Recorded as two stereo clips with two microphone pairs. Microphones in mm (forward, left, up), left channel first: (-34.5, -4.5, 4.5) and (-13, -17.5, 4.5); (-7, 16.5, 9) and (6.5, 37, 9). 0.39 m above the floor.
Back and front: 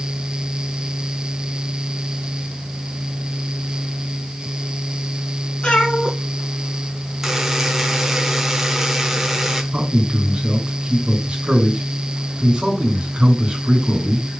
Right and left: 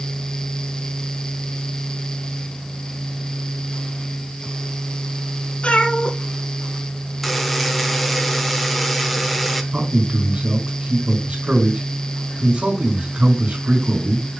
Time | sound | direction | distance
5.6 | a cat meowing | 165° right | 1.9 m
7.2 | a buzzer | 35° right | 1.1 m
9.7 | a man speaking | 30° left | 3.5 m